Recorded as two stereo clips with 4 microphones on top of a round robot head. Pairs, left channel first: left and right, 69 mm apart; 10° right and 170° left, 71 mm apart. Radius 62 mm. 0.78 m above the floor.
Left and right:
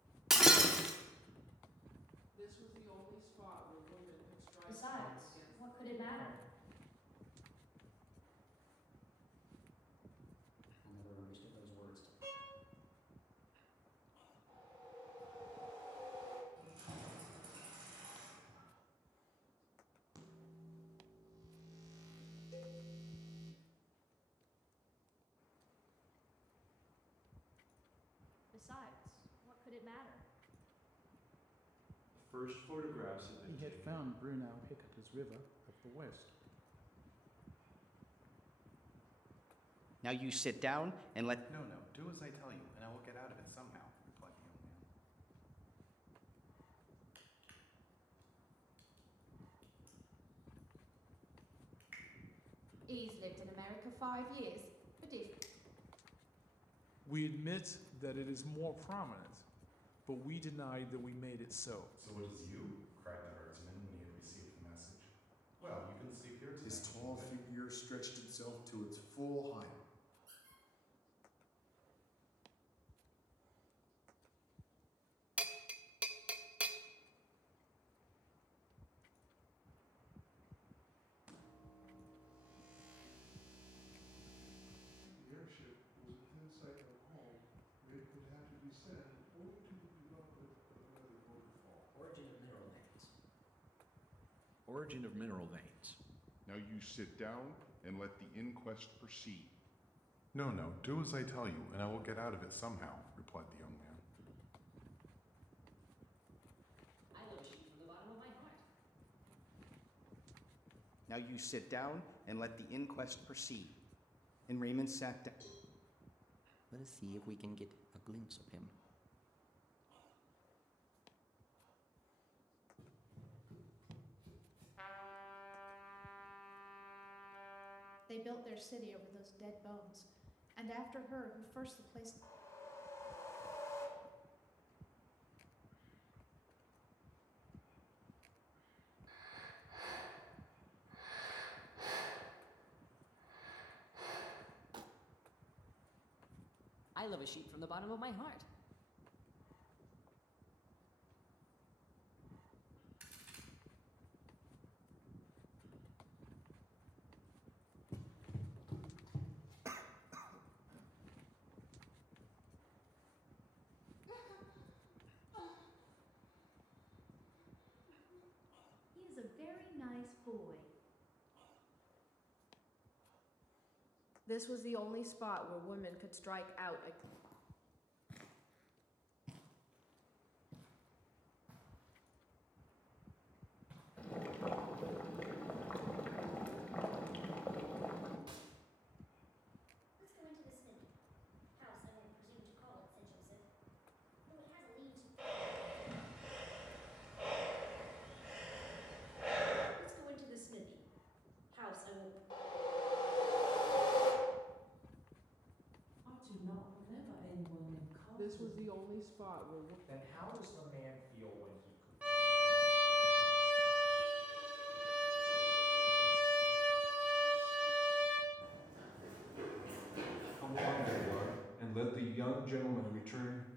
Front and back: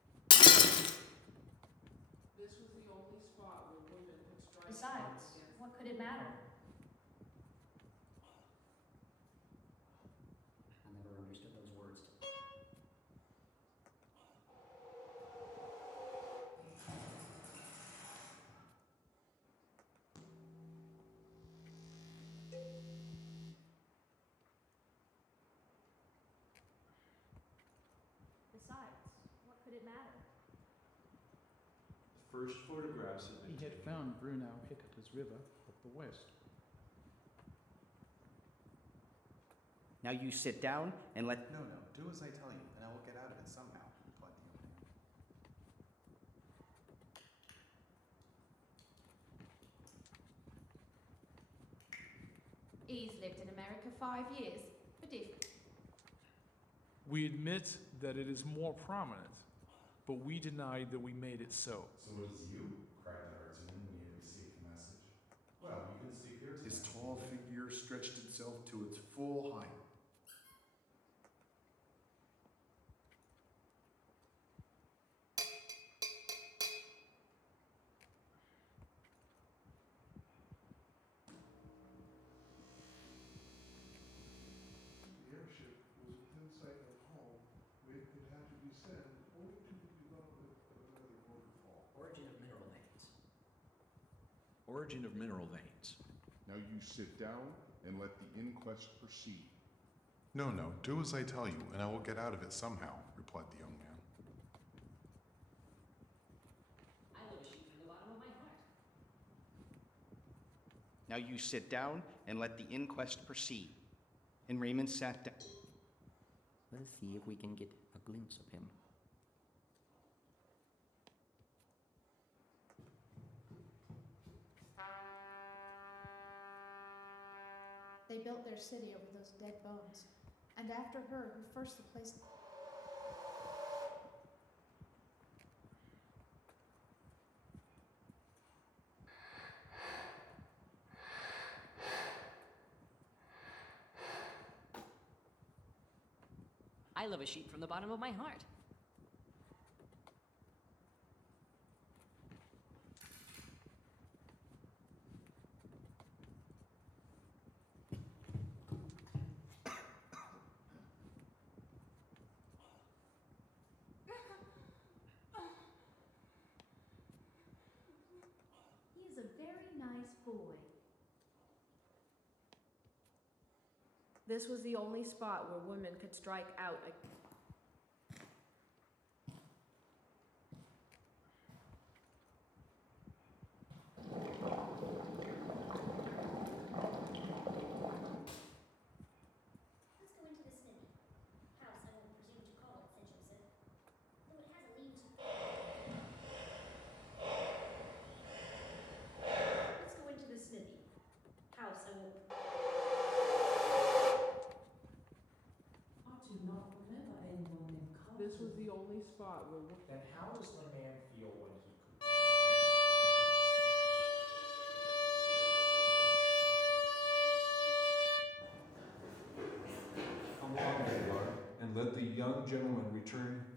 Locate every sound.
0.3 s breaking glass: 5° right, 0.7 m
2.3 s a woman speaking: 30° right, 7 m
4.7 s a woman speaking: 65° left, 4.5 m
10.8 s a man speaking: 55° left, 2.5 m
12.2 s a violin: 30° right, 2 m
14.5 s a whoosh: 75° right, 4.5 m
16.6 s keys jangling: 75° right, 3 m
20.1 s a microwave: 50° right, 1.6 m
22.5 s a cowbell: 45° left, 1.6 m
28.5 s a woman speaking: 170° right, 1.1 m
32.1 s a man speaking: 25° right, 2.5 m
33.5 s a man speaking: 80° right, 0.6 m
40.0 s a man speaking: 165° right, 0.5 m
41.5 s a man speaking: 150° left, 1.5 m
47.1 s crushing: 25° right, 1.9 m
52.9 s a woman speaking: 95° right, 1.5 m
55.4 s a finger snap: 45° left, 0.6 m
57.1 s a man speaking: 50° left, 0.5 m
62.0 s a man speaking: 150° right, 3.5 m
66.6 s a man speaking: 105° left, 1.7 m
70.3 s a squeak: 40° right, 4.5 m
75.4 s a bell: 160° right, 0.8 m
81.3 s a microwave: 155° right, 5 m
85.2 s a man speaking: 80° right, 4 m
91.9 s a man speaking: 40° left, 2.5 m
94.7 s a man speaking: 65° right, 0.7 m
96.5 s a man speaking: 165° left, 0.7 m
100.3 s a man speaking: 75° left, 0.9 m
107.1 s a man speaking: 105° right, 4.5 m
111.1 s a man speaking: 65° left, 0.6 m
115.4 s a cowbell: 25° left, 3 m
116.7 s a man speaking: 20° right, 0.5 m
122.8 s running footsteps: 115° right, 3 m; by 124.7 s 90° right, 3.5 m
124.8 s a trumpet: 10° left, 1.1 m
128.1 s a woman speaking: straight ahead, 1.4 m
132.2 s a whoosh: 140° left, 1.9 m
139.1 s breathing: 110° right, 1.8 m
144.7 s crumpling: 85° right, 0.7 m
146.9 s a man speaking: 90° left, 0.7 m
153.0 s a crack: 150° right, 5 m
157.9 s running footsteps: 45° left, 0.8 m; by 159.6 s 50° left, 2.5 m
159.7 s a cough: 110° right, 1.1 m
164.1 s a gasp: 55° left, 1.3 m
168.9 s a woman speaking: 5° right, 1.2 m
174.3 s a woman speaking: 125° left, 0.9 m
177.0 s footsteps: 35° left, 1.1 m; by 185.0 s 155° right, 5 m
184.0 s boiling: 160° left, 1.4 m
188.3 s a gunshot: 45° right, 0.6 m
190.0 s a woman speaking: 40° right, 3.5 m
195.2 s breathing: 165° right, 2.5 m
199.8 s a woman speaking: 85° right, 2.5 m
202.3 s a whoosh: 80° left, 1.6 m
206.1 s a woman speaking: 30° right, 7 m
208.2 s a woman speaking: 65° right, 0.7 m
209.9 s a man speaking: 35° right, 4.5 m
212.0 s a violin: 15° right, 1.0 m
218.4 s running footsteps: 85° right, 3 m; by 221.4 s 110° right, 4 m
220.4 s a man speaking: 15° left, 2.5 m